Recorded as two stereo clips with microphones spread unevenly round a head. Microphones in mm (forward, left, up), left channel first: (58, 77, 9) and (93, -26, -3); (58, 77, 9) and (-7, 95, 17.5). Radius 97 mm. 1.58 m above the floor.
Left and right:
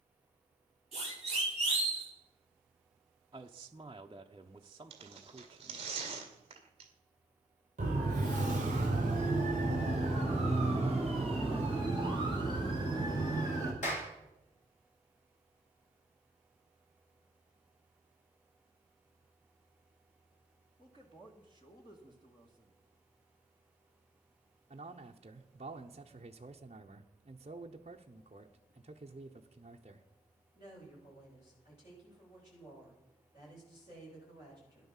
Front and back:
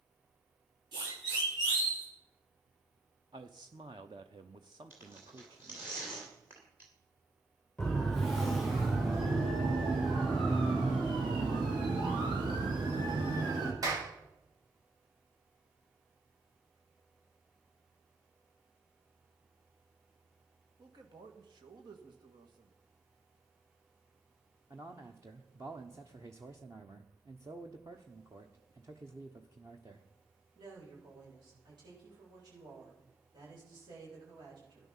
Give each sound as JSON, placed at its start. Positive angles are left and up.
{"t": 0.9, "sound": "a siren", "azimuth_deg": -160, "distance_m": 8.0}
{"t": 3.3, "sound": "a man speaking", "azimuth_deg": -140, "distance_m": 0.7}
{"t": 4.9, "sound": "tearing paper", "azimuth_deg": -130, "distance_m": 2.0}
{"t": 7.8, "sound": "a siren", "azimuth_deg": -105, "distance_m": 5.0}
{"t": 13.8, "sound": "a clap", "azimuth_deg": 135, "distance_m": 2.5}
{"t": 20.8, "sound": "a man speaking", "azimuth_deg": 175, "distance_m": 1.7}
{"t": 24.7, "sound": "a man speaking", "azimuth_deg": -125, "distance_m": 0.7}
{"t": 30.6, "sound": "a woman speaking", "azimuth_deg": 165, "distance_m": 7.5}